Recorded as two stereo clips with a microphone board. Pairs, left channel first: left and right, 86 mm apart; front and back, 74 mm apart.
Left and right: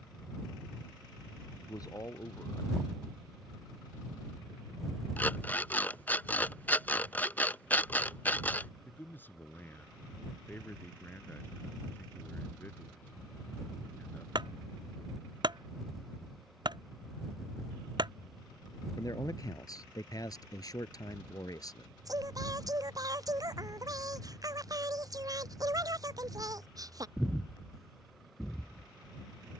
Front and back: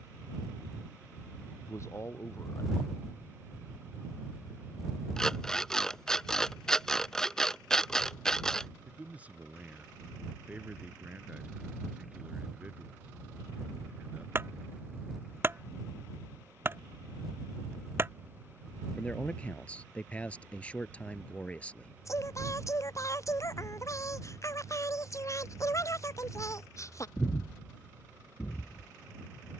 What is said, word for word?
It was all over, I thought. The goodness of the land favored the aggrandizement of particular individuals, From their own accounts, they passed a short time gloriously. Jingle bells, jingle bells, jingle all the way. Oh, what fun it is to ride in a one-horse open sleigh.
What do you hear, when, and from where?
1.6 s a man speaking: 45° left
5.2 s an alarm clock: 65° left
8.8 s a man speaking: 130° left
14.3 s a clunk: 120° right
19.0 s a man speaking: 65° left
22.1 s singing: 45° right
27.2 s breathing: 5° left